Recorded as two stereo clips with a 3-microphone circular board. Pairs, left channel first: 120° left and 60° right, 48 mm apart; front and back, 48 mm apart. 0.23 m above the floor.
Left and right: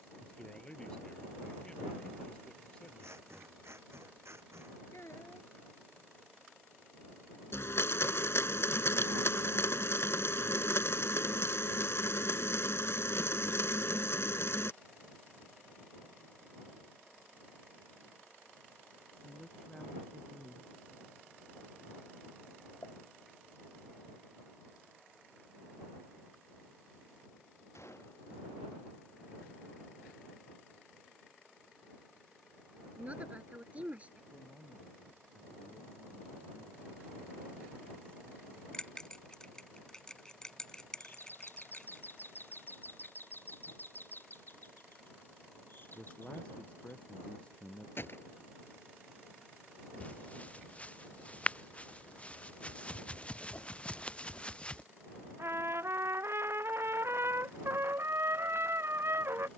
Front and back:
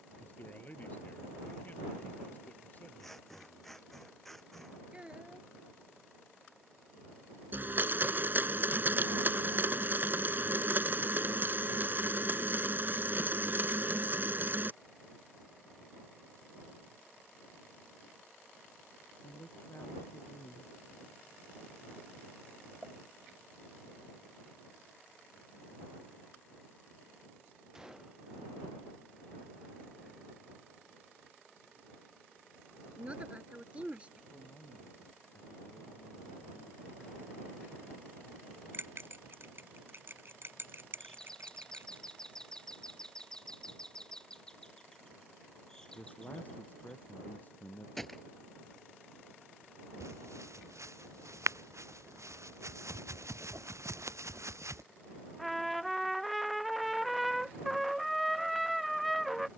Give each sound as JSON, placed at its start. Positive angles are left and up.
{"t": 0.2, "sound": "a man speaking", "azimuth_deg": 50}
{"t": 3.0, "sound": "scissors", "azimuth_deg": -85}
{"t": 4.9, "sound": "a child speaking", "azimuth_deg": 110}
{"t": 7.5, "sound": "a blender", "azimuth_deg": 135}
{"t": 19.2, "sound": "a woman speaking", "azimuth_deg": 40}
{"t": 22.8, "sound": "a pop", "azimuth_deg": 115}
{"t": 27.8, "sound": "a gunshot", "azimuth_deg": 100}
{"t": 33.0, "sound": "a woman speaking", "azimuth_deg": -120}
{"t": 34.3, "sound": "a man speaking", "azimuth_deg": 50}
{"t": 38.7, "sound": "a bell", "azimuth_deg": -170}
{"t": 41.0, "sound": "a doorbell", "azimuth_deg": 75}
{"t": 45.9, "sound": "a man speaking", "azimuth_deg": 50}
{"t": 48.0, "sound": "a gunshot", "azimuth_deg": 85}
{"t": 50.0, "sound": "footsteps", "azimuth_deg": 180}
{"t": 55.4, "sound": "a trumpet", "azimuth_deg": -90}